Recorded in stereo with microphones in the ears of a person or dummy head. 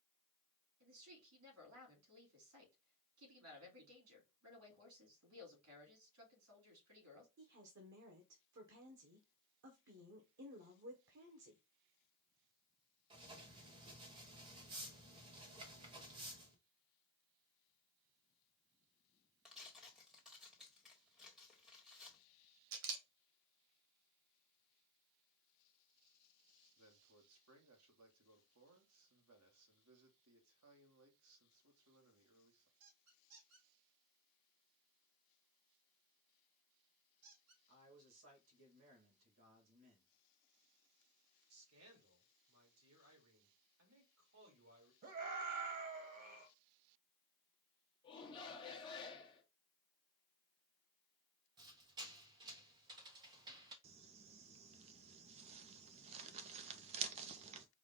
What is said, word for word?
In the street he never allowed him to leave his sight, keeping him out of every danger, runaway horses, the wheels of carriages, drunken soldiers, pretty girls. He has the merit, for Pansy, of being in love with Pansy. Then towards spring, I should like to go to Florence and Venice and visit the Italian lakes and Switzerland in the early summer. I was a sight to give merriment to gods and men. Scandal? My dear Irene, I may call you Irene.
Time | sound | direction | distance
0.8 | a woman speaking | 80° right | 3 m
7.4 | a woman speaking | 60° right (ahead or behind) | 1.0 m
13.1 | writing | 25° right (ahead or behind) | 1.2 m
19.4 | tearing paper | centre (ahead or behind) | 1.3 m
22.7 | a camera shutter | 70° right (ahead or behind) | 0.8 m
26.8 | a man speaking | 85° right | 1.4 m
32.8 | a squeak | 60° right (ahead or behind) | 3 m
37.7 | a man speaking | 70° right (ahead or behind) | 1.9 m
41.5 | a man speaking | 80° right | 2 m
45.0 | a scream | 50° right (ahead or behind) | 1.1 m
48.0 | a shout | 25° left (ahead or behind) | 1.1 m
51.6 | a squeak | 20° right (ahead or behind) | 0.6 m
53.8 | crumpling | 35° right (ahead or behind) | 0.6 m